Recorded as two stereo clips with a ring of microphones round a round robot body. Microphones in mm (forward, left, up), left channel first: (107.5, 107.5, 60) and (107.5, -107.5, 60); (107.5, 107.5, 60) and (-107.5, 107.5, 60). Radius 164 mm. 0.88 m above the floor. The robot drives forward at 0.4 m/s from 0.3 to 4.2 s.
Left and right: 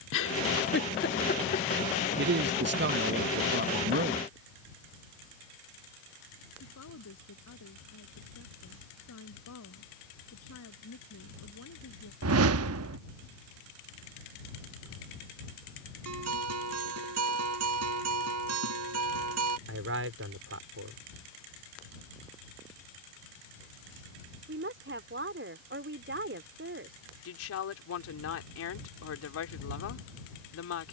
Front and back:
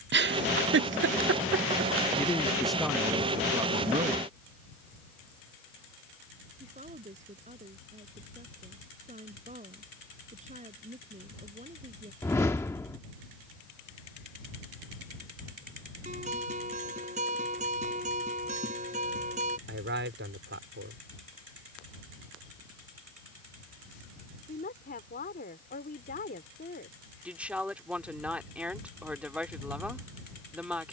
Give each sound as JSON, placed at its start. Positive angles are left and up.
{"t": 0.1, "sound": "a giggle", "azimuth_deg": 140}
{"t": 2.2, "sound": "a man speaking", "azimuth_deg": -80}
{"t": 6.6, "sound": "a woman speaking", "azimuth_deg": 125}
{"t": 12.2, "sound": "a whoosh", "azimuth_deg": -80}
{"t": 16.1, "sound": "a guitar", "azimuth_deg": -110}
{"t": 19.7, "sound": "a man speaking", "azimuth_deg": -130}
{"t": 24.5, "sound": "a woman speaking", "azimuth_deg": -60}
{"t": 27.2, "sound": "a woman speaking", "azimuth_deg": 95}